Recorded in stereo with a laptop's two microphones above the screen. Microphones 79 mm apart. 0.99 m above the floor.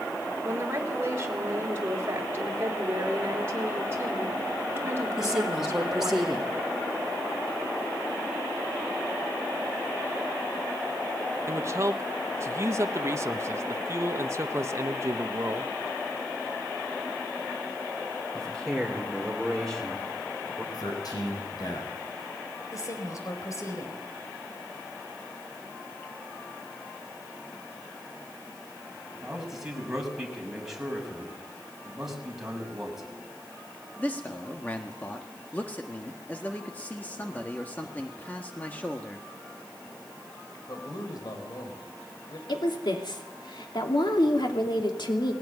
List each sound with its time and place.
0.4 s a woman speaking: 30° right (ahead or behind), 3 m
5.2 s a woman speaking: 5° right (ahead or behind), 2.5 m
11.5 s a man speaking: 40° right (ahead or behind), 1.2 m
18.3 s a man speaking: 10° left (ahead or behind), 3 m
20.7 s a man speaking: 55° left (ahead or behind), 6 m
22.7 s a woman speaking: 45° left (ahead or behind), 4 m
29.1 s a man speaking: 5° right (ahead or behind), 6 m
34.0 s a man speaking: 20° left (ahead or behind), 1.6 m
40.7 s a man speaking: 60° left (ahead or behind), 5.5 m
42.5 s a woman speaking: 75° left (ahead or behind), 2.5 m